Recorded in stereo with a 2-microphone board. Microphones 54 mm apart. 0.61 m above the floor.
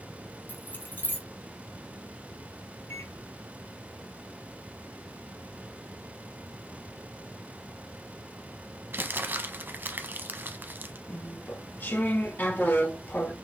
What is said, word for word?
Chewing apple part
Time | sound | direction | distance
0.5 | keys jangling | 40° left (ahead or behind) | 0.6 m
2.9 | a microwave | 50° left (ahead or behind) | 1.4 m
8.9 | crumpling | 45° right (ahead or behind) | 0.6 m
11.1 | chewing | 35° left (ahead or behind) | 1.0 m